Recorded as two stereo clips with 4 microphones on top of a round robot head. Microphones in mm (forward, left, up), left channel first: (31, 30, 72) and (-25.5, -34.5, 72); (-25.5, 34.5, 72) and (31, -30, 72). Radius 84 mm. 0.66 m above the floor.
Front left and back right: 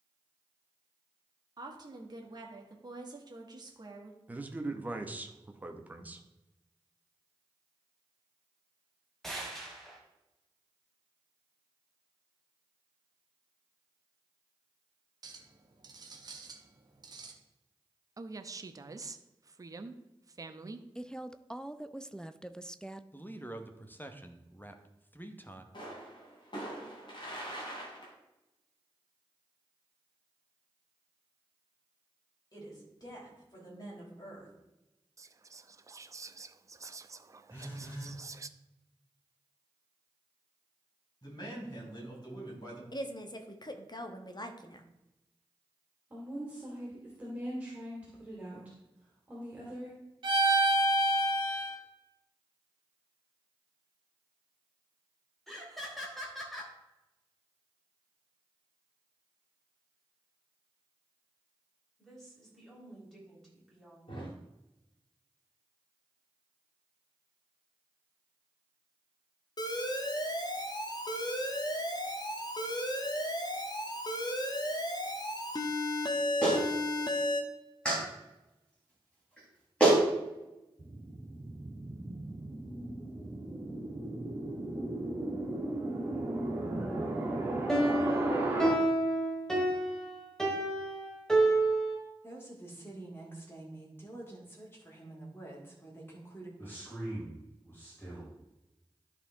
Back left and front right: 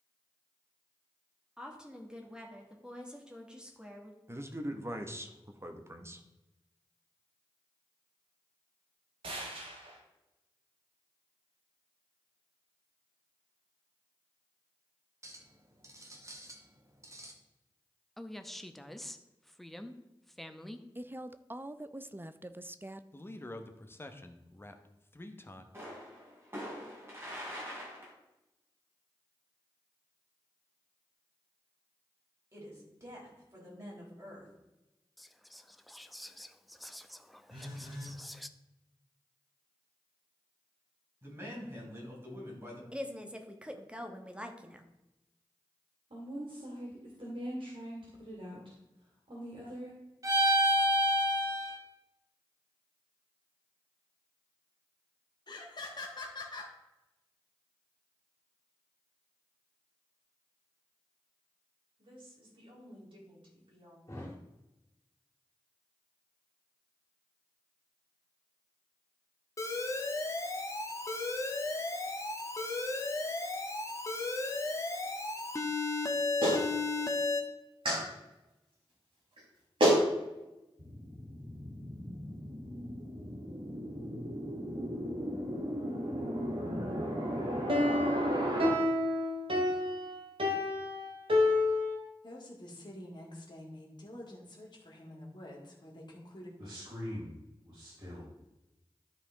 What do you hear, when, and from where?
1.6 s a woman speaking: 125° right, 1.8 m
4.3 s a man speaking: 75° right, 1.1 m
9.2 s a gunshot: 40° right, 1.5 m
15.2 s a clink: 100° right, 1.2 m
18.2 s a woman speaking: 140° right, 0.7 m
20.9 s a woman speaking: 20° right, 0.5 m
23.1 s a man speaking: 95° left, 0.9 m
25.7 s a pop: 15° left, 2.5 m
32.5 s a woman speaking: 5° left, 4 m
35.2 s whispering: 140° right, 0.6 m
37.5 s a phone buzzing: 10° right, 4 m
41.2 s a man speaking: 10° left, 4.5 m
42.9 s a woman speaking: 30° left, 1.1 m
46.1 s a woman speaking: 55° right, 2.5 m
50.2 s a violin: 100° right, 1.4 m
55.5 s laughter: 135° left, 1.3 m
62.0 s a woman speaking: 35° right, 3.5 m
64.1 s a thud: 75° left, 2.0 m
69.6 s an alarm: 80° left, 1.1 m
76.4 s a clap: 30° right, 3.5 m
80.8 s a whoosh: 65° right, 2 m
87.7 s a piano: 35° right, 1.5 m
92.2 s a woman speaking: 110° left, 2.0 m
96.6 s a man speaking: 10° right, 4.5 m